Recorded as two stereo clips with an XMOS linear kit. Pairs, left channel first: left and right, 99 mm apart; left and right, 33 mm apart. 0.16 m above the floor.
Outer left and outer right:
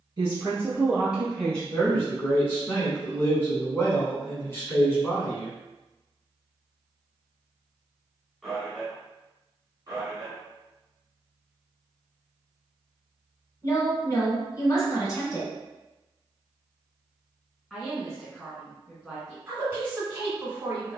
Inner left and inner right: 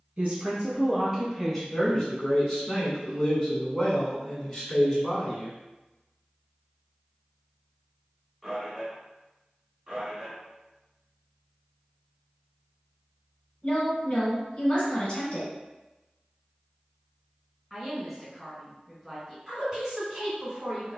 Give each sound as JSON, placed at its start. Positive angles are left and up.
{"t": 0.2, "sound": "a woman speaking", "side_deg": -35, "distance_m": 1.2}
{"t": 1.7, "sound": "a man speaking", "side_deg": 25, "distance_m": 1.3}
{"t": 8.4, "sound": "a man speaking", "side_deg": 0, "distance_m": 1.0}
{"t": 9.9, "sound": "a man speaking", "side_deg": -35, "distance_m": 2.0}
{"t": 13.6, "sound": "a woman speaking", "side_deg": 35, "distance_m": 1.3}
{"t": 17.7, "sound": "a woman speaking", "side_deg": 5, "distance_m": 1.9}
{"t": 19.5, "sound": "a woman speaking", "side_deg": -20, "distance_m": 1.4}